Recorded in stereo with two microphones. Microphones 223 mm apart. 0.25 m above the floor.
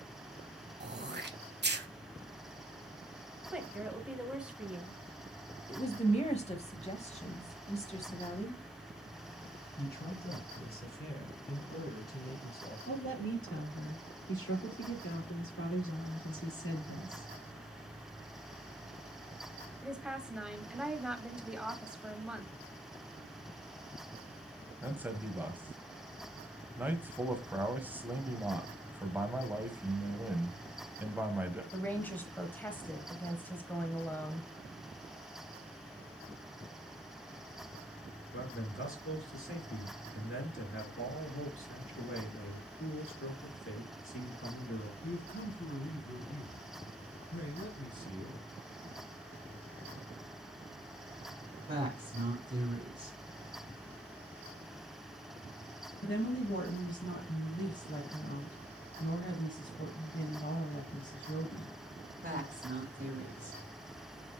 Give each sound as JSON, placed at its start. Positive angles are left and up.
{"t": 0.8, "sound": "throat clearing", "side_deg": -50, "distance_m": 0.8}
{"t": 3.5, "sound": "a woman speaking", "side_deg": -5, "distance_m": 1.6}
{"t": 5.7, "sound": "a woman speaking", "side_deg": 30, "distance_m": 1.1}
{"t": 9.8, "sound": "a man speaking", "side_deg": 45, "distance_m": 2.5}
{"t": 12.9, "sound": "a woman speaking", "side_deg": 75, "distance_m": 4.5}
{"t": 19.8, "sound": "a woman speaking", "side_deg": -5, "distance_m": 1.4}
{"t": 24.8, "sound": "a man speaking", "side_deg": -10, "distance_m": 1.3}
{"t": 31.7, "sound": "a woman speaking", "side_deg": 10, "distance_m": 1.1}
{"t": 38.3, "sound": "a man speaking", "side_deg": 65, "distance_m": 3.5}
{"t": 45.0, "sound": "a man speaking", "side_deg": 55, "distance_m": 3.5}
{"t": 51.7, "sound": "a woman speaking", "side_deg": -35, "distance_m": 2.5}
{"t": 56.0, "sound": "a woman speaking", "side_deg": 50, "distance_m": 1.7}
{"t": 62.2, "sound": "a woman speaking", "side_deg": -45, "distance_m": 1.9}